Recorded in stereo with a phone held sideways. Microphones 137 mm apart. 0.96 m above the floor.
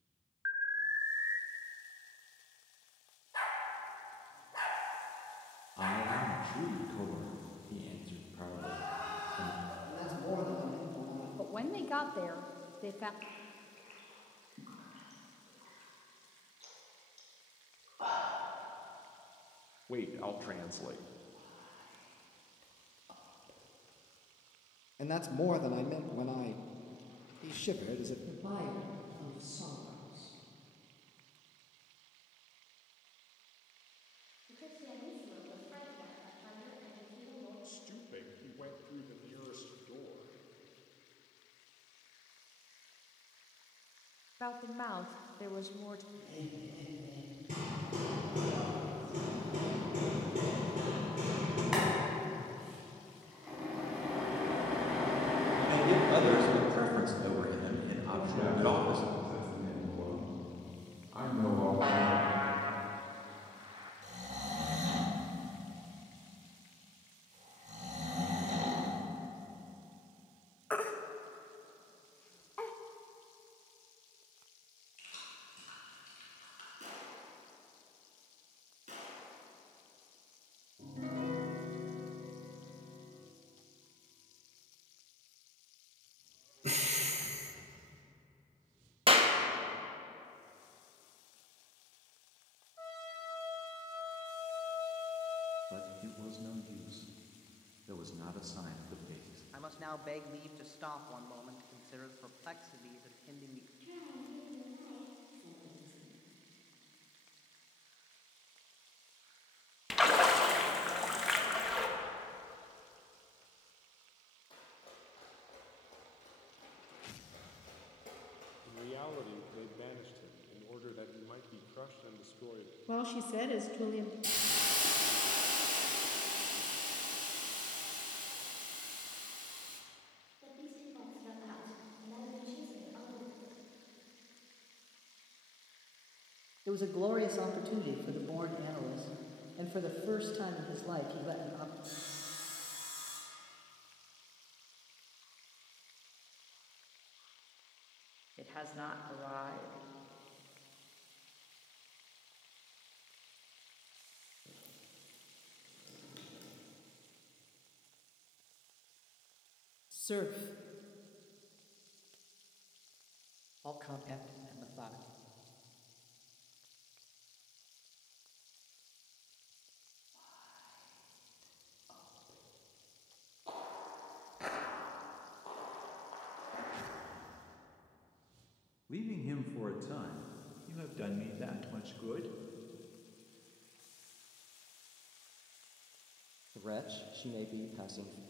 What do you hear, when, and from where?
0.5 s an alarm: 20° right (ahead or behind), 0.6 m
3.3 s a dog barking: 30° left (ahead or behind), 1.8 m
5.8 s a man speaking: 35° left (ahead or behind), 0.8 m
8.5 s crying: 15° left (ahead or behind), 3.5 m
9.9 s a man speaking: 65° left (ahead or behind), 2 m
11.4 s a woman speaking: 10° left (ahead or behind), 0.6 m
13.2 s a gasp: 55° right (ahead or behind), 2.5 m
19.9 s a man speaking: 15° left (ahead or behind), 0.6 m
21.3 s whispering: 60° right (ahead or behind), 1.4 m
25.0 s a man speaking: 65° left (ahead or behind), 0.5 m
28.3 s a woman speaking: 55° right (ahead or behind), 1.0 m
34.5 s a woman speaking: 10° left (ahead or behind), 1.9 m
37.6 s a man speaking: 75° left (ahead or behind), 1.0 m
44.4 s a woman speaking: 25° left (ahead or behind), 0.5 m
46.1 s laughter: 50° left (ahead or behind), 4.5 m
47.5 s hammering: 70° right (ahead or behind), 3 m
51.7 s boiling: 5° right (ahead or behind), 3.5 m
55.6 s a man speaking: 30° right (ahead or behind), 1.3 m
58.1 s a man speaking: 10° right (ahead or behind), 3 m
61.8 s a buzzer: 35° right (ahead or behind), 0.9 m
64.0 s snoring: 55° right (ahead or behind), 1.0 m
70.7 s a baby crying: 10° left (ahead or behind), 0.6 m
75.0 s keys jangling: 85° left, 3.5 m
76.8 s a gunshot: 70° right (ahead or behind), 1.9 m
80.8 s a piano: 75° right (ahead or behind), 1.2 m
86.6 s breathing: 50° right (ahead or behind), 0.6 m
89.1 s a clap: 40° right (ahead or behind), 0.9 m
92.8 s a trumpet: 25° left (ahead or behind), 2.0 m
95.7 s a man speaking: 25° right (ahead or behind), 0.7 m
99.5 s a man speaking: 5° right (ahead or behind), 0.5 m
103.8 s a woman speaking: 65° right (ahead or behind), 2.5 m
109.9 s a splash: centre (ahead or behind), 1.0 m
114.5 s running footsteps: 35° left (ahead or behind), 3 m; by 119.6 s 65° left (ahead or behind), 4 m
118.7 s a man speaking: 45° left (ahead or behind), 0.5 m
122.9 s a woman speaking: 60° left (ahead or behind), 0.7 m
124.2 s a hiss: 75° right (ahead or behind), 1.3 m
130.4 s a woman speaking: 15° right (ahead or behind), 3.5 m
136.7 s a man speaking: 35° right (ahead or behind), 0.8 m
141.8 s sawing: 40° left (ahead or behind), 1.6 m
148.4 s a woman speaking: 10° right (ahead or behind), 0.9 m
154.4 s dripping: 10° left (ahead or behind), 2 m
159.9 s a woman speaking: 35° left (ahead or behind), 0.5 m
163.6 s a man speaking: centre (ahead or behind), 0.8 m
170.1 s whispering: 45° left (ahead or behind), 2 m
173.5 s footsteps: 45° right (ahead or behind), 1.5 m; by 177.1 s 60° left (ahead or behind), 3 m
178.9 s a man speaking: 15° left (ahead or behind), 0.6 m
180.7 s a man speaking: centre (ahead or behind), 0.9 m
186.6 s a man speaking: 30° right (ahead or behind), 0.5 m